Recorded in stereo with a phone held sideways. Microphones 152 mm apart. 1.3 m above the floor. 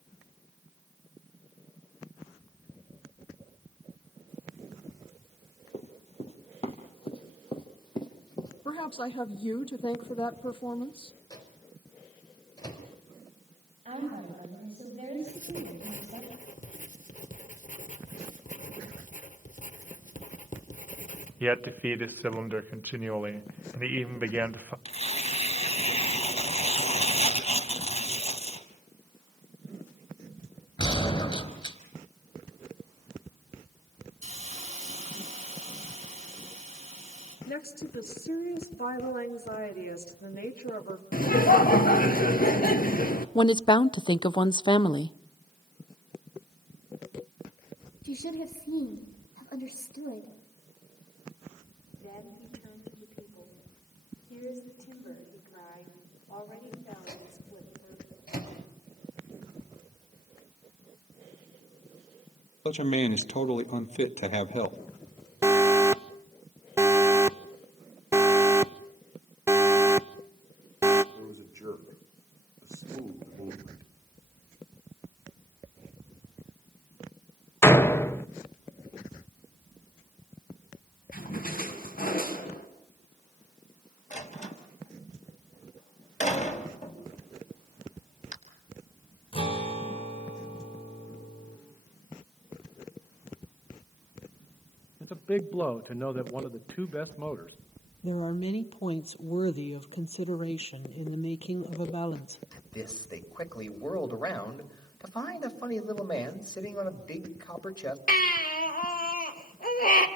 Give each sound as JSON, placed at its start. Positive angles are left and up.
{"t": 5.7, "sound": "running footsteps", "side_deg": 45, "distance_m": 3.5}
{"t": 8.7, "sound": "a woman speaking", "side_deg": 35, "distance_m": 1.7}
{"t": 11.3, "sound": "a microwave", "side_deg": 25, "distance_m": 5.0}
{"t": 13.8, "sound": "a woman speaking", "side_deg": -40, "distance_m": 9.5}
{"t": 15.3, "sound": "writing", "side_deg": 55, "distance_m": 1.8}
{"t": 21.4, "sound": "a man speaking", "side_deg": -10, "distance_m": 1.2}
{"t": 24.9, "sound": "tearing paper", "side_deg": 45, "distance_m": 3.0}
{"t": 30.8, "sound": "a gunshot", "side_deg": 30, "distance_m": 5.5}
{"t": 34.2, "sound": "a hiss", "side_deg": -45, "distance_m": 8.5}
{"t": 37.5, "sound": "a woman speaking", "side_deg": 80, "distance_m": 3.5}
{"t": 41.1, "sound": "laughter", "side_deg": 70, "distance_m": 1.0}
{"t": 43.4, "sound": "a woman speaking", "side_deg": 30, "distance_m": 0.5}
{"t": 48.0, "sound": "a woman speaking", "side_deg": 80, "distance_m": 4.0}
{"t": 52.0, "sound": "a woman speaking", "side_deg": 55, "distance_m": 8.5}
{"t": 57.1, "sound": "a microwave", "side_deg": 85, "distance_m": 6.5}
{"t": 62.6, "sound": "a man speaking", "side_deg": 50, "distance_m": 1.4}
{"t": 65.4, "sound": "an alarm", "side_deg": -15, "distance_m": 0.8}
{"t": 71.1, "sound": "a man speaking", "side_deg": -20, "distance_m": 4.0}
{"t": 77.6, "sound": "a door slam", "side_deg": 15, "distance_m": 0.6}
{"t": 81.1, "sound": "a splash", "side_deg": 70, "distance_m": 4.0}
{"t": 84.1, "sound": "a door slam", "side_deg": 55, "distance_m": 5.0}
{"t": 89.3, "sound": "a guitar", "side_deg": 40, "distance_m": 4.5}
{"t": 95.0, "sound": "a man speaking", "side_deg": 10, "distance_m": 0.9}
{"t": 98.0, "sound": "a woman speaking", "side_deg": 40, "distance_m": 0.9}
{"t": 102.5, "sound": "a man speaking", "side_deg": 25, "distance_m": 3.0}
{"t": 108.1, "sound": "a baby crying", "side_deg": 70, "distance_m": 2.0}